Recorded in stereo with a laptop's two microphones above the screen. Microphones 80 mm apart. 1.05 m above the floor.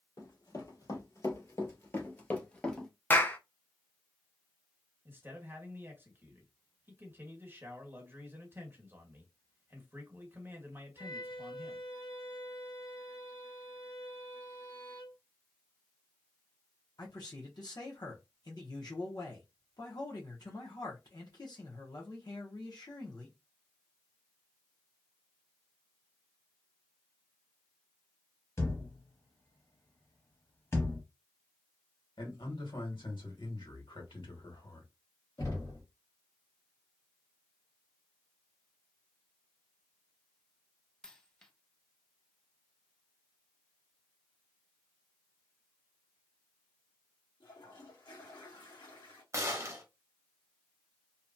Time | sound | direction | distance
0.2 | running footsteps | 50° left (ahead or behind) | 1.8 m
3.1 | a clap | 25° left (ahead or behind) | 0.5 m
5.0 | a man speaking | 25° right (ahead or behind) | 1.3 m
11.0 | a violin | 65° left (ahead or behind) | 0.9 m
17.0 | a man speaking | 55° left (ahead or behind) | 0.8 m
28.6 | a thud | 35° left (ahead or behind) | 1.1 m
32.2 | a man speaking | 75° left (ahead or behind) | 1.5 m
35.4 | knocking | 45° left (ahead or behind) | 1.4 m
41.0 | a dropped coin | 10° left (ahead or behind) | 0.7 m
47.4 | a toilet flushing | 65° left (ahead or behind) | 1.5 m
49.3 | a gunshot | 40° right (ahead or behind) | 0.6 m